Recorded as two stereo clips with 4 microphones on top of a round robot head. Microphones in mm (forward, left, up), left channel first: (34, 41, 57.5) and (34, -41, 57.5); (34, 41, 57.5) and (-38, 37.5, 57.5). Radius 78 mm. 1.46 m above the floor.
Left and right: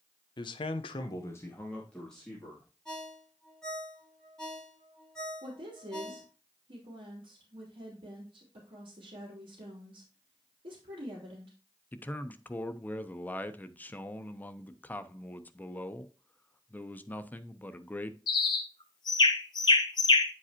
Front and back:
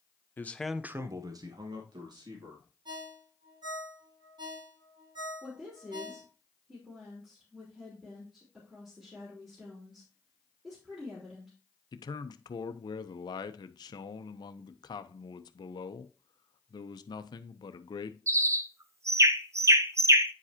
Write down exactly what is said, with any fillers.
His hand trembled as he hung up the receiver. "What this is," he glanced, with head bent across the shadowy stones, "is pretty evident." He turned toward where the light had shone among the cottonwoods below. There was nothing but a great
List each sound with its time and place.
0.4 s a man speaking: 65° left, 0.9 m; by 2.6 s straight behind, 3 m
2.9 s a ringtone: 175° left, 3.5 m
5.4 s a woman speaking: 100° right, 3 m
11.9 s a man speaking: 20° left, 0.7 m
18.3 s a bird: 140° left, 0.5 m